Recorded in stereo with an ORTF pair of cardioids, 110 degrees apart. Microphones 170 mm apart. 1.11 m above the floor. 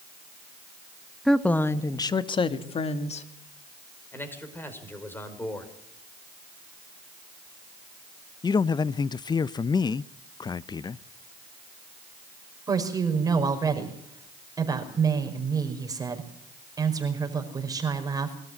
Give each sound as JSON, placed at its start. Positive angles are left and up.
{"t": 1.2, "sound": "a woman speaking", "azimuth_deg": 0, "distance_m": 1.2}
{"t": 4.1, "sound": "a man speaking", "azimuth_deg": 15, "distance_m": 5.0}
{"t": 8.4, "sound": "a man speaking", "azimuth_deg": 25, "distance_m": 0.7}
{"t": 12.7, "sound": "a woman speaking", "azimuth_deg": -25, "distance_m": 5.0}